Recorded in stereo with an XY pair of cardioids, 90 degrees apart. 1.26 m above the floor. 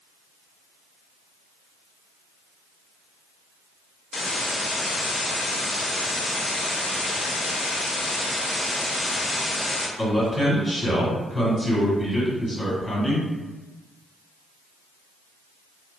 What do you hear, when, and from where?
4.1 s a hiss: 45° left, 0.5 m
10.0 s a man speaking: 15° left, 1.3 m